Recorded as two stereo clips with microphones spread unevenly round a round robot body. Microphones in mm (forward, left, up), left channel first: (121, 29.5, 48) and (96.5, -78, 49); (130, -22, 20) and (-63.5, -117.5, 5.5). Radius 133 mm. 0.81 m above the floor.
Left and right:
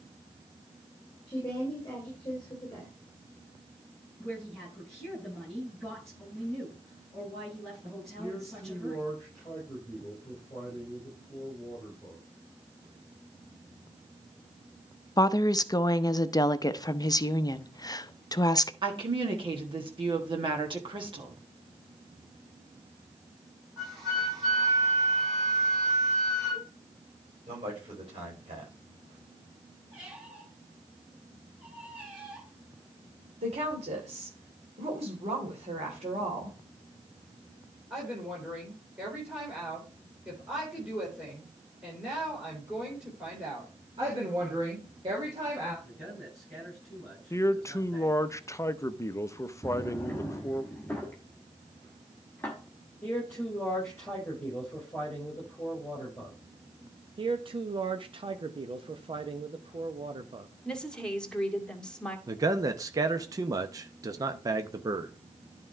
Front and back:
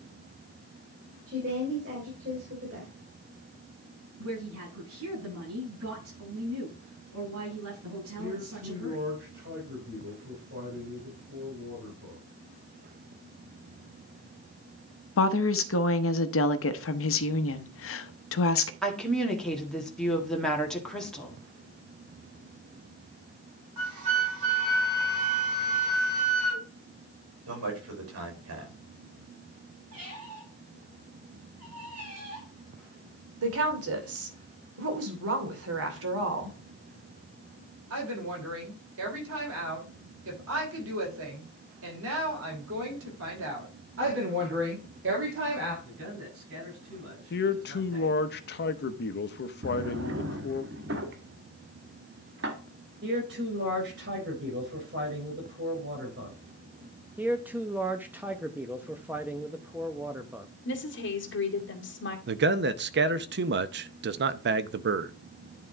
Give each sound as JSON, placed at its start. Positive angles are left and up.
{"t": 1.3, "sound": "a woman speaking", "azimuth_deg": 150, "distance_m": 3.5}
{"t": 4.2, "sound": "a woman speaking", "azimuth_deg": 165, "distance_m": 7.0}
{"t": 8.2, "sound": "a man speaking", "azimuth_deg": 155, "distance_m": 4.0}
{"t": 15.2, "sound": "a woman speaking", "azimuth_deg": 25, "distance_m": 0.8}
{"t": 18.8, "sound": "a woman speaking", "azimuth_deg": -60, "distance_m": 1.7}
{"t": 23.8, "sound": "a flute", "azimuth_deg": 165, "distance_m": 4.5}
{"t": 27.5, "sound": "a man speaking", "azimuth_deg": -165, "distance_m": 4.0}
{"t": 29.9, "sound": "a squeak", "azimuth_deg": -175, "distance_m": 4.0}
{"t": 33.4, "sound": "a woman speaking", "azimuth_deg": -150, "distance_m": 2.5}
{"t": 37.9, "sound": "a woman speaking", "azimuth_deg": 170, "distance_m": 3.0}
{"t": 44.0, "sound": "a woman speaking", "azimuth_deg": -145, "distance_m": 2.0}
{"t": 45.8, "sound": "a man speaking", "azimuth_deg": 165, "distance_m": 6.5}
{"t": 47.3, "sound": "a man speaking", "azimuth_deg": 25, "distance_m": 0.7}
{"t": 49.6, "sound": "a drawer", "azimuth_deg": 155, "distance_m": 1.0}
{"t": 53.0, "sound": "a man speaking", "azimuth_deg": 155, "distance_m": 4.0}
{"t": 57.2, "sound": "a man speaking", "azimuth_deg": -75, "distance_m": 0.8}
{"t": 60.6, "sound": "a woman speaking", "azimuth_deg": -5, "distance_m": 2.0}
{"t": 62.3, "sound": "a man speaking", "azimuth_deg": -160, "distance_m": 0.5}